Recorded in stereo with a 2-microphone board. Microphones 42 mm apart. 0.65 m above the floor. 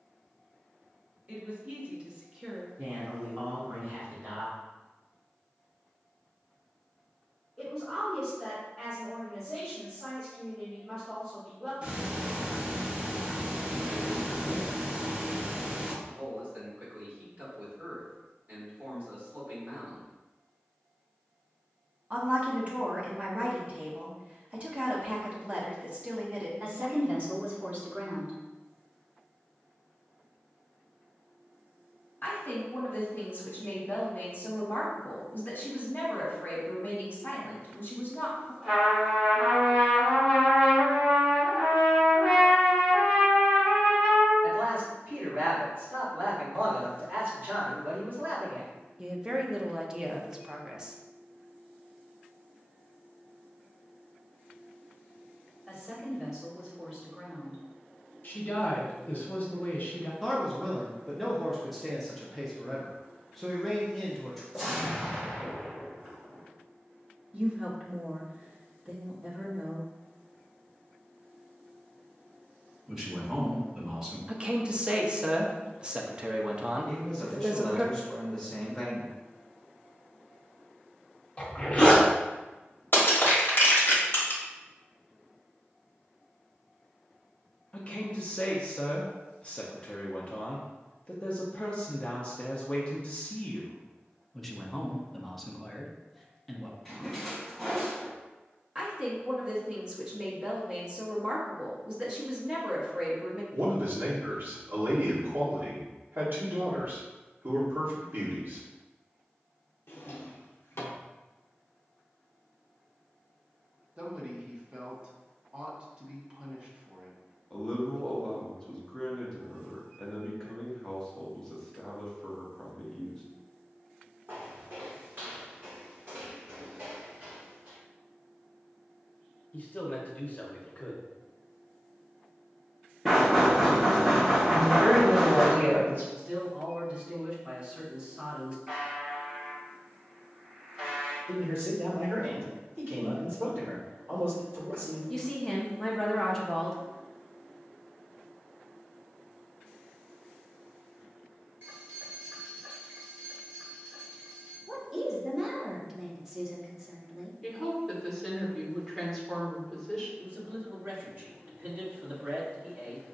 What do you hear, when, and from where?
1.3 s a woman speaking: 30° right (ahead or behind), 1.7 m; by 2.7 s centre (ahead or behind), 0.9 m
2.8 s a man speaking: 60° right (ahead or behind), 1.8 m
7.6 s a woman speaking: 10° right (ahead or behind), 1.8 m
11.8 s ticking: 30° right (ahead or behind), 0.8 m
16.0 s a man speaking: 40° right (ahead or behind), 1.8 m
22.1 s a woman speaking: 30° right (ahead or behind), 1.0 m
26.6 s a woman speaking: 45° right (ahead or behind), 1.7 m
32.2 s a woman speaking: 55° left (ahead or behind), 1.5 m
38.6 s a trumpet: 25° right (ahead or behind), 1.9 m
44.4 s a man speaking: 45° right (ahead or behind), 1.7 m
49.0 s a woman speaking: 15° right (ahead or behind), 0.6 m
55.7 s a woman speaking: 15° right (ahead or behind), 2.0 m
58.2 s a woman speaking: 50° left (ahead or behind), 0.9 m
60.2 s a man speaking: centre (ahead or behind), 0.6 m
64.5 s an explosion: 10° right (ahead or behind), 1.9 m
67.3 s a woman speaking: 25° right (ahead or behind), 1.1 m
72.9 s a man speaking: 10° right (ahead or behind), 1.4 m
74.3 s a man speaking: 20° right (ahead or behind), 0.5 m
76.8 s a man speaking: 10° left (ahead or behind), 1.0 m
81.4 s a zipper: 25° left (ahead or behind), 1.1 m
82.9 s crushing: 60° left (ahead or behind), 1.1 m
87.7 s a man speaking: 25° left (ahead or behind), 0.6 m
94.3 s a man speaking: 5° left (ahead or behind), 0.6 m
96.8 s a splash: centre (ahead or behind), 1.8 m
98.8 s a woman speaking: 20° right (ahead or behind), 1.1 m
103.5 s a man speaking: 55° right (ahead or behind), 1.1 m
109.9 s a drawer: 70° left (ahead or behind), 0.6 m
114.0 s a man speaking: 25° right (ahead or behind), 0.9 m
117.5 s a man speaking: 15° left (ahead or behind), 1.1 m
124.3 s footsteps: 50° right (ahead or behind), 1.4 m; by 127.8 s 40° right (ahead or behind), 3 m
129.5 s a man speaking: 40° left (ahead or behind), 0.8 m
133.1 s knocking: 5° right (ahead or behind), 1.0 m
134.5 s a woman speaking: 55° right (ahead or behind), 1.6 m
136.2 s a man speaking: 25° right (ahead or behind), 1.2 m
138.7 s a buzzer: 15° right (ahead or behind), 1.8 m
141.3 s a man speaking: 50° right (ahead or behind), 1.8 m
145.1 s a woman speaking: 10° left (ahead or behind), 0.8 m
151.6 s keys jangling: 55° right (ahead or behind), 1.4 m
154.7 s a woman speaking: 10° right (ahead or behind), 0.9 m
157.4 s a woman speaking: centre (ahead or behind), 1.3 m
160.2 s a man speaking: 50° right (ahead or behind), 1.6 m